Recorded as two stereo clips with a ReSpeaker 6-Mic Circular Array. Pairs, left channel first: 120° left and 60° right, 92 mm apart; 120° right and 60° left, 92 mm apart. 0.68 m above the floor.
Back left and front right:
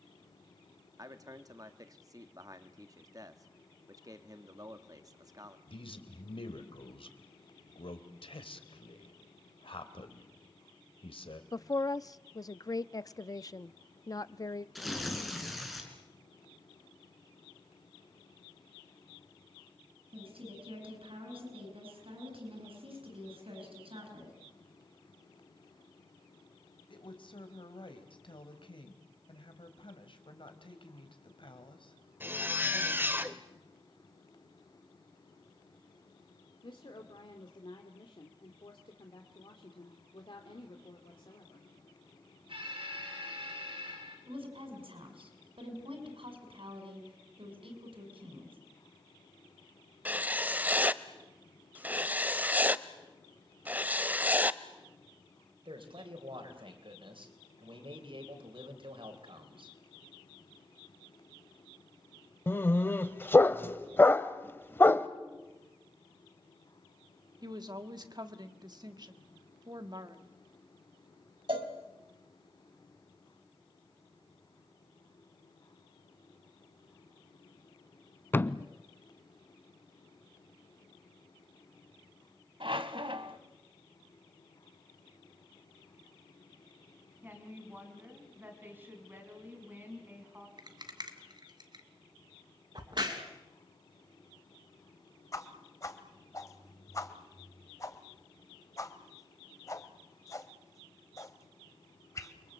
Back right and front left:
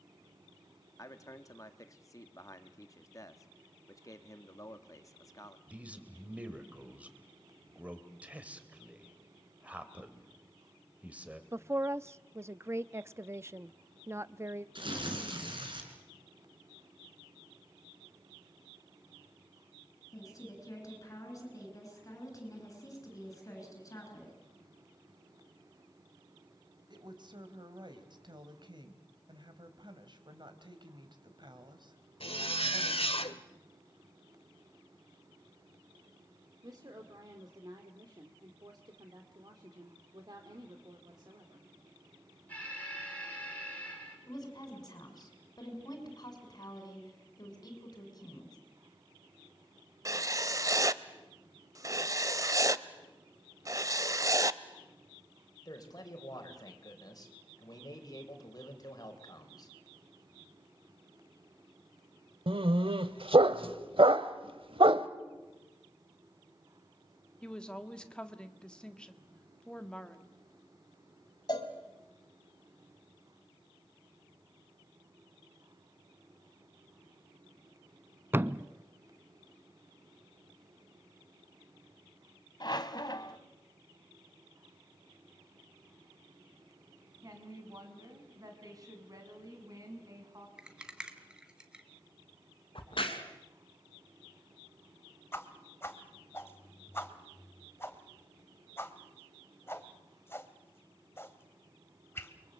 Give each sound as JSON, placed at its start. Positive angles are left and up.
{"t": 1.0, "sound": "a man speaking", "azimuth_deg": -85, "distance_m": 1.5}
{"t": 5.7, "sound": "a man speaking", "azimuth_deg": 135, "distance_m": 2.5}
{"t": 11.5, "sound": "a woman speaking", "azimuth_deg": 105, "distance_m": 0.6}
{"t": 14.8, "sound": "tearing paper", "azimuth_deg": 30, "distance_m": 4.0}
{"t": 20.1, "sound": "a woman speaking", "azimuth_deg": -65, "distance_m": 9.0}
{"t": 26.9, "sound": "a woman speaking", "azimuth_deg": 95, "distance_m": 3.0}
{"t": 32.2, "sound": "a zipper", "azimuth_deg": -125, "distance_m": 1.2}
{"t": 36.6, "sound": "a woman speaking", "azimuth_deg": 100, "distance_m": 1.9}
{"t": 42.5, "sound": "an alarm", "azimuth_deg": -45, "distance_m": 8.0}
{"t": 44.3, "sound": "a woman speaking", "azimuth_deg": -75, "distance_m": 6.0}
{"t": 50.0, "sound": "writing", "azimuth_deg": 10, "distance_m": 0.7}
{"t": 55.6, "sound": "a man speaking", "azimuth_deg": -75, "distance_m": 4.0}
{"t": 62.5, "sound": "a dog barking", "azimuth_deg": 55, "distance_m": 0.8}
{"t": 67.4, "sound": "a woman speaking", "azimuth_deg": -45, "distance_m": 1.7}
{"t": 71.5, "sound": "a cowbell", "azimuth_deg": -80, "distance_m": 2.5}
{"t": 78.3, "sound": "a thud", "azimuth_deg": 90, "distance_m": 0.6}
{"t": 82.6, "sound": "a squeak", "azimuth_deg": -80, "distance_m": 1.3}
{"t": 87.2, "sound": "a woman speaking", "azimuth_deg": 10, "distance_m": 5.5}
{"t": 90.6, "sound": "a rattle", "azimuth_deg": -20, "distance_m": 2.0}
{"t": 92.8, "sound": "a crack", "azimuth_deg": -95, "distance_m": 3.0}
{"t": 95.3, "sound": "a whoosh", "azimuth_deg": 175, "distance_m": 1.6}